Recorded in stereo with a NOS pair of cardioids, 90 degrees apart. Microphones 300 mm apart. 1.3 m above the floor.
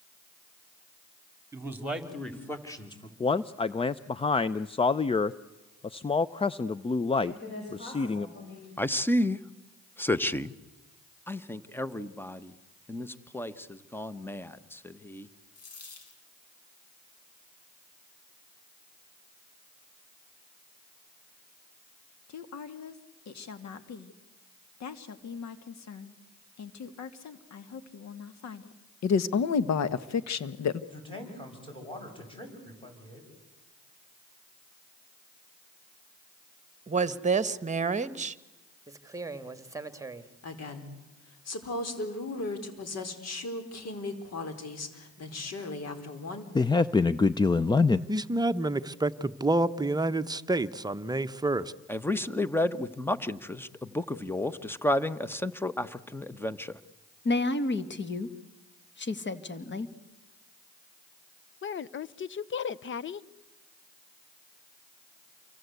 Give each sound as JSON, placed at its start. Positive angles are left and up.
{"t": 1.5, "sound": "a man speaking", "azimuth_deg": -10, "distance_m": 4.0}
{"t": 3.2, "sound": "a man speaking", "azimuth_deg": 20, "distance_m": 0.5}
{"t": 7.3, "sound": "a woman speaking", "azimuth_deg": 35, "distance_m": 8.0}
{"t": 8.8, "sound": "a man speaking", "azimuth_deg": 5, "distance_m": 1.0}
{"t": 11.3, "sound": "a man speaking", "azimuth_deg": 5, "distance_m": 1.1}
{"t": 15.6, "sound": "a dropped coin", "azimuth_deg": 55, "distance_m": 5.0}
{"t": 22.3, "sound": "a woman speaking", "azimuth_deg": 65, "distance_m": 2.5}
{"t": 29.0, "sound": "a woman speaking", "azimuth_deg": 60, "distance_m": 1.5}
{"t": 30.9, "sound": "a man speaking", "azimuth_deg": 15, "distance_m": 9.0}
{"t": 36.9, "sound": "a woman speaking", "azimuth_deg": -25, "distance_m": 1.4}
{"t": 38.9, "sound": "a man speaking", "azimuth_deg": -10, "distance_m": 2.0}
{"t": 40.4, "sound": "a woman speaking", "azimuth_deg": 55, "distance_m": 4.5}
{"t": 46.5, "sound": "a man speaking", "azimuth_deg": 15, "distance_m": 0.6}
{"t": 48.1, "sound": "a man speaking", "azimuth_deg": -15, "distance_m": 0.9}
{"t": 51.9, "sound": "a man speaking", "azimuth_deg": 5, "distance_m": 1.1}
{"t": 57.2, "sound": "a woman speaking", "azimuth_deg": 35, "distance_m": 2.0}
{"t": 61.6, "sound": "a woman speaking", "azimuth_deg": 40, "distance_m": 0.9}